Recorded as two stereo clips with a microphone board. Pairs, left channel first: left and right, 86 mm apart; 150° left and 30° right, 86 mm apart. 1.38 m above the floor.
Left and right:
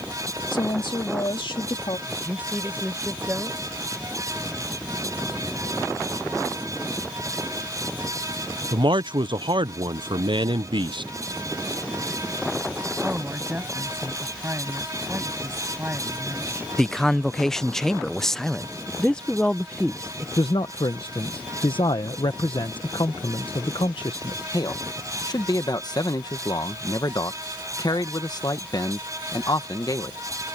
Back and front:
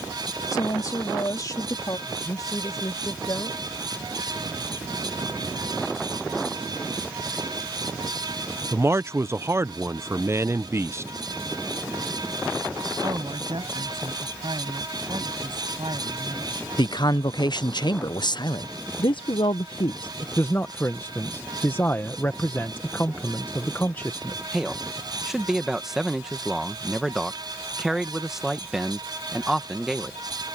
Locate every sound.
0.5 s a woman speaking: 105° left
2.1 s a woman speaking: 160° right
8.7 s a man speaking: 85° right
13.0 s a woman speaking: 25° right
16.8 s a man speaking: 175° left
19.0 s a woman speaking: 165° left
20.4 s a man speaking: 85° left
24.5 s a man speaking: 55° left